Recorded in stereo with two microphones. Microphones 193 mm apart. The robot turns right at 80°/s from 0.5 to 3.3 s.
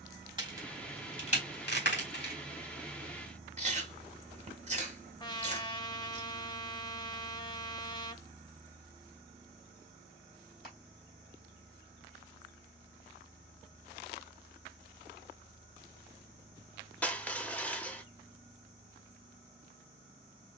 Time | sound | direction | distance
0.4 | a crack | 25° right (ahead or behind) | 1.5 m
3.6 | chewing | 35° right (ahead or behind) | 1.1 m
5.2 | a trumpet | 20° left (ahead or behind) | 0.5 m
10.6 | crushing | 50° left (ahead or behind) | 2 m
17.0 | crushing | 5° left (ahead or behind) | 0.5 m